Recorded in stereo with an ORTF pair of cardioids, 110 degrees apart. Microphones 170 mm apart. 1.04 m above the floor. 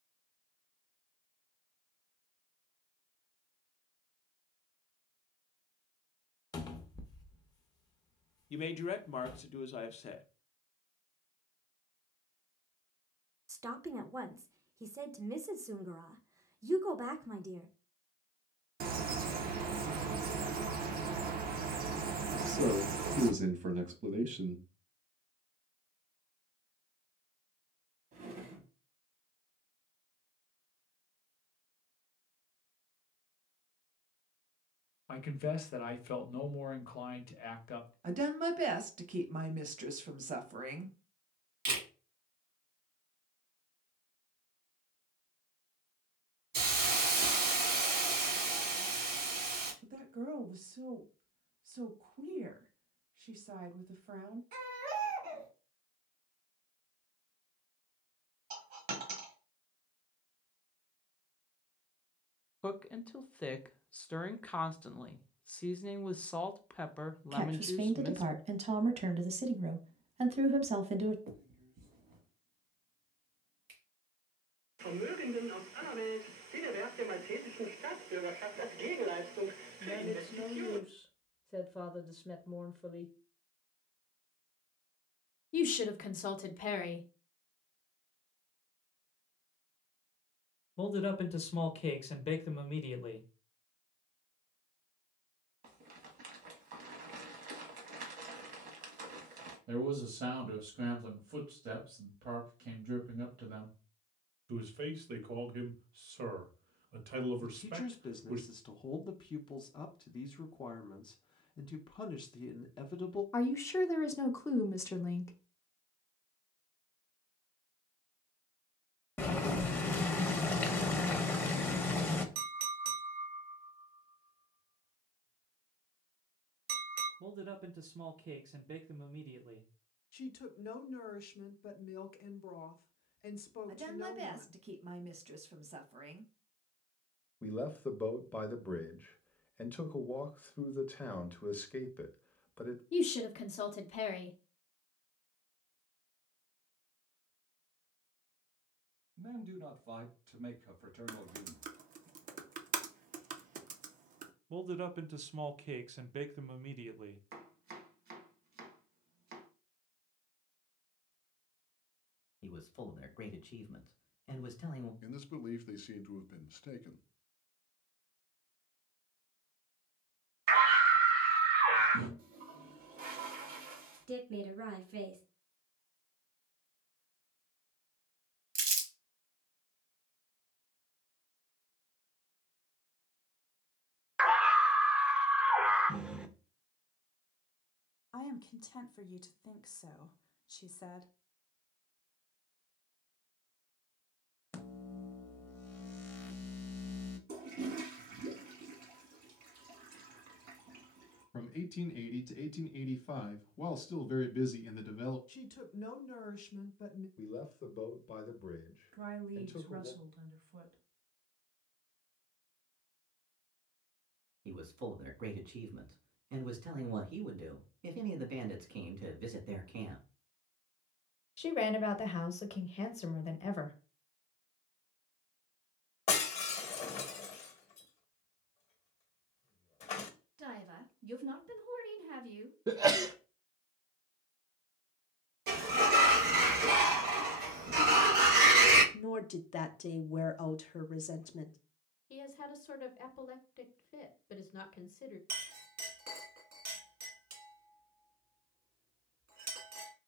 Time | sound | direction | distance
6.5 | a cupboard door | 25° left | 0.6 m
8.5 | a man speaking | 45° left | 0.6 m
13.5 | a woman speaking | 20° right | 0.6 m
18.8 | a bird | 60° right | 0.7 m
22.3 | a man speaking | 50° right | 0.9 m
28.1 | a drawer | 50° right | 1.0 m
35.1 | a man speaking | 65° left | 0.8 m
38.0 | a woman speaking | 50° right | 0.9 m
41.6 | a camera shutter | 65° right | 1.5 m
46.5 | a hiss | 65° right | 1.4 m
49.8 | a woman speaking | 55° right | 1.0 m
54.5 | a baby crying | 65° right | 1.4 m
58.5 | a dropped coin | 65° right | 1.3 m
62.6 | a woman speaking | 10° left | 0.5 m
67.3 | a woman speaking | 40° right | 0.9 m
71.3 | a finger snap | 60° right | 1.2 m
74.8 | a man speaking | 70° right | 1.0 m
79.8 | a woman speaking | 5° left | 0.6 m
85.5 | a woman speaking | 55° left | 0.7 m
90.8 | a man speaking | 40° left | 0.8 m
95.6 | a rattle | 60° right | 1.2 m
99.7 | a man speaking | 65° right | 1.2 m
104.5 | a man speaking | 65° right | 1.1 m
107.4 | a man speaking | 30° left | 0.5 m
113.3 | a woman speaking | 15° left | 0.5 m
119.2 | boiling | 15° left | 0.7 m
122.3 | a clink | 70° right | 1.2 m
127.2 | a man speaking | 50° right | 0.6 m
130.1 | a woman speaking | 65° left | 0.7 m
133.7 | a woman speaking | 40° right | 0.9 m
137.4 | a man speaking | 10° left | 0.7 m
142.9 | a woman speaking | 45° left | 0.6 m
149.2 | a man speaking | 55° right | 1.0 m
151.1 | typing on a keyboard | 50° right | 0.5 m
154.5 | a man speaking | 45° right | 0.5 m
157.3 | chopping | 65° right | 1.0 m
162.4 | a man speaking | 50° left | 1.0 m
165.0 | a man speaking | 60° left | 0.5 m
170.5 | a scream | 70° right | 1.4 m
172.2 | a toilet flushing | 60° right | 0.8 m
174.1 | a woman speaking | 65° right | 1.5 m
178.6 | crumpling | 60° right | 1.1 m
184.2 | a scream | 5° right | 0.5 m
188.1 | a woman speaking | 25° left | 0.6 m
194.5 | a microwave | 15° left | 0.7 m
197.3 | a toilet flushing | 65° right | 1.4 m
201.3 | a man speaking | 45° left | 1.1 m
205.3 | a woman speaking | 50° left | 1.0 m
207.2 | a man speaking | 50° left | 0.9 m
208.9 | a woman speaking | 65° right | 1.2 m
214.4 | a man speaking | 65° right | 1.4 m
221.4 | a woman speaking | 40° left | 0.9 m
226.1 | breaking glass | 45° left | 1.0 m
230.4 | a woman speaking | 65° right | 1.2 m
232.7 | a sneeze | 20° right | 0.6 m
235.5 | a sliding door | 65° right | 1.1 m
238.9 | a woman speaking | 45° left | 0.6 m
242.1 | a woman speaking | 55° left | 0.9 m
245.3 | a clink | 70° right | 1.5 m